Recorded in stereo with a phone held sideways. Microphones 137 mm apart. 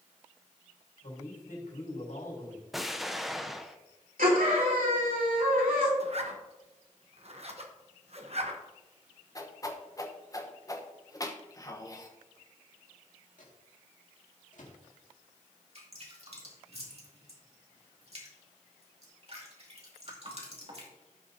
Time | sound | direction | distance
1.0 | a man speaking | 85° left | 5 m
2.7 | an explosion | centre (ahead or behind) | 0.6 m
4.2 | a scream | 85° right | 3.5 m
6.0 | a zipper | 50° right (ahead or behind) | 1.0 m
9.3 | a whoosh | 25° left (ahead or behind) | 0.9 m
13.4 | a microwave | 70° left (ahead or behind) | 2 m
15.8 | dripping | 50° right (ahead or behind) | 2 m